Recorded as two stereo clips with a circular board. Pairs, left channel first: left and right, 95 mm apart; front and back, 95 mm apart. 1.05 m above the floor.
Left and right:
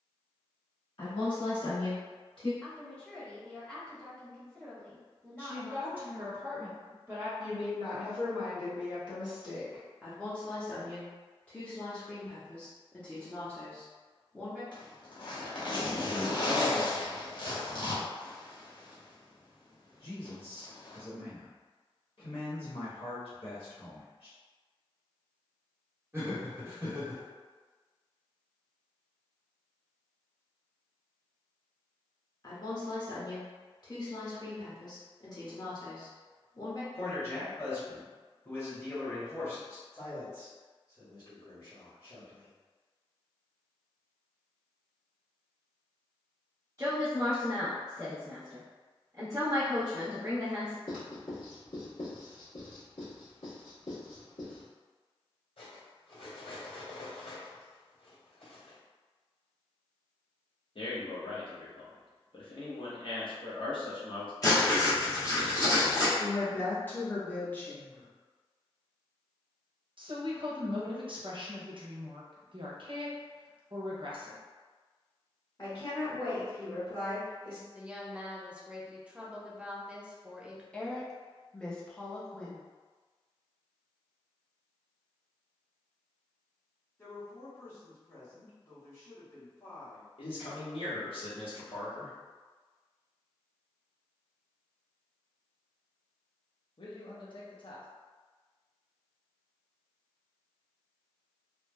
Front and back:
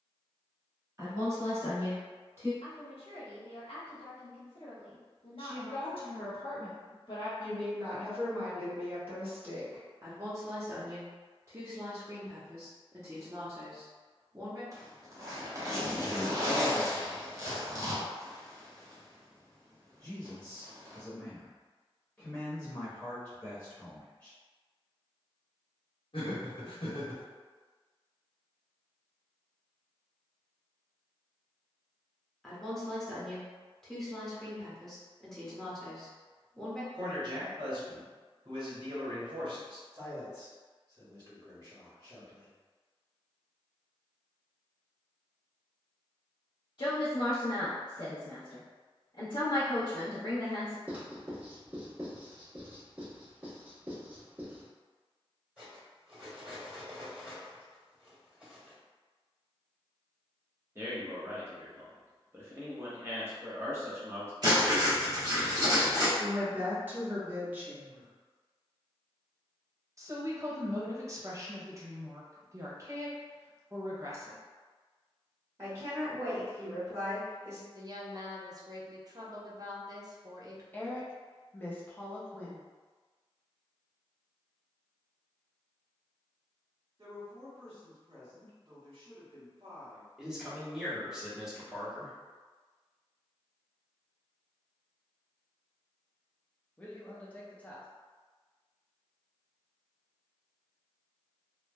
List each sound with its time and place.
1.0 s a woman speaking: 120° left, 1.6 m
2.6 s a woman speaking: 5° left, 1.0 m
5.4 s a woman speaking: 15° right, 1.2 m
7.4 s a woman speaking: 115° left, 1.6 m
10.0 s a woman speaking: 155° left, 0.7 m
14.7 s a zipper: 125° left, 0.8 m
20.0 s a man speaking: 75° left, 1.1 m
26.1 s laughter: 25° right, 1.1 m
32.4 s a woman speaking: 85° left, 1.0 m
36.9 s a man speaking: 155° left, 1.0 m
39.9 s a man speaking: 140° left, 1.5 m
46.8 s a woman speaking: 30° right, 0.7 m
50.9 s writing: 105° left, 1.4 m
55.6 s cutlery clinking: 100° left, 1.6 m
60.8 s a man speaking: 115° left, 0.9 m
64.4 s writing: 140° left, 1.0 m
66.2 s a woman speaking: 135° left, 0.8 m
70.0 s a woman speaking: 120° right, 0.7 m
75.6 s a woman speaking: 130° left, 1.5 m
77.7 s a woman speaking: 165° right, 0.5 m
80.7 s a woman speaking: 25° left, 0.6 m
87.0 s a woman speaking: 145° left, 1.5 m
90.2 s a man speaking: 95° left, 1.1 m
96.8 s a man speaking: 75° left, 0.7 m